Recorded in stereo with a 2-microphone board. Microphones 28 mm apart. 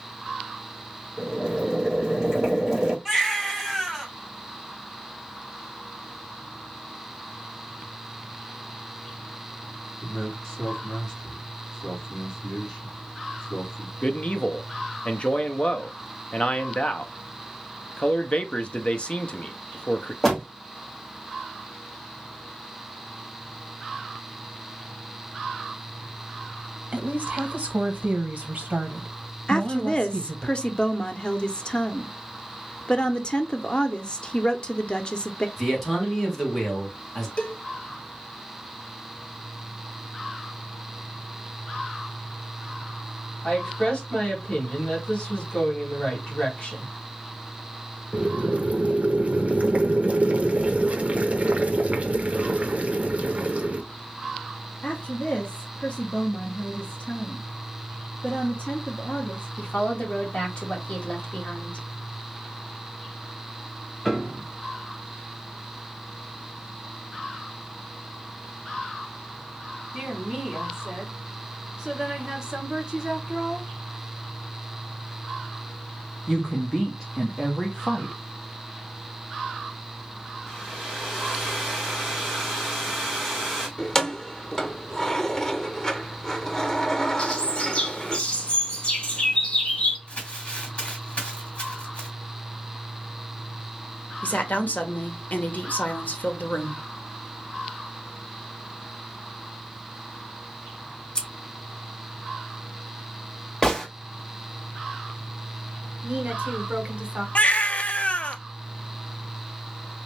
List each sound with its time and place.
1.2 s boiling: 15° right (ahead or behind), 1.4 m
3.0 s a baby crying: 5° left (ahead or behind), 3 m
10.0 s a man speaking: 5° left (ahead or behind), 2 m
14.0 s a man speaking: 45° left (ahead or behind), 0.6 m
20.2 s a door slam: 10° left (ahead or behind), 1.7 m
26.9 s a woman speaking: 60° right (ahead or behind), 0.8 m
29.5 s a woman speaking: 30° left (ahead or behind), 0.6 m
35.6 s a man speaking: 5° left (ahead or behind), 1.7 m
37.4 s a cowbell: 40° left (ahead or behind), 0.9 m
43.4 s a woman speaking: 35° left (ahead or behind), 2.5 m
48.1 s boiling: 50° right (ahead or behind), 0.6 m
54.8 s a woman speaking: 40° left (ahead or behind), 1.0 m
59.6 s a woman speaking: 40° left (ahead or behind), 1.8 m
64.0 s a piano: 10° left (ahead or behind), 0.6 m
69.9 s a woman speaking: 25° right (ahead or behind), 1.6 m
76.3 s a woman speaking: 5° left (ahead or behind), 0.8 m
80.5 s a hair dryer: 5° left (ahead or behind), 2 m
83.8 s keys jangling: 20° left (ahead or behind), 0.7 m
87.2 s a bird: 35° left (ahead or behind), 1.2 m
90.1 s crumpling: 45° left (ahead or behind), 1.6 m
94.2 s a woman speaking: 70° left (ahead or behind), 1.0 m
101.2 s scissors: 25° left (ahead or behind), 0.8 m
103.6 s a gunshot: 15° left (ahead or behind), 0.8 m
106.0 s a woman speaking: 40° right (ahead or behind), 1.0 m
107.3 s a baby crying: 50° left (ahead or behind), 0.5 m